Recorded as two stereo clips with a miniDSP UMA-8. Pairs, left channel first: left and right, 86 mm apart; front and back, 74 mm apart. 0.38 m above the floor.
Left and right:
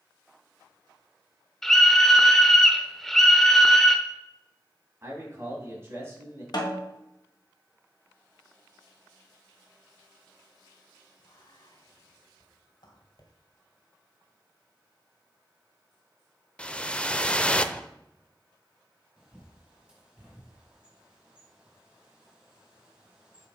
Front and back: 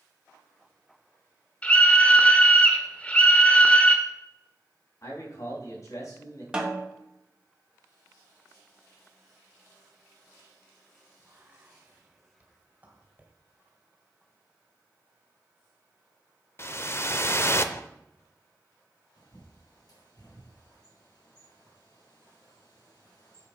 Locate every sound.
1.6 s a scream: 15° left, 0.8 m
5.0 s a man speaking: 35° right, 3.5 m
6.5 s a snare drum: 105° left, 1.8 m
11.2 s whispering: 115° left, 2 m
16.6 s a whoosh: 20° left, 0.5 m
19.2 s a bird: 15° right, 3 m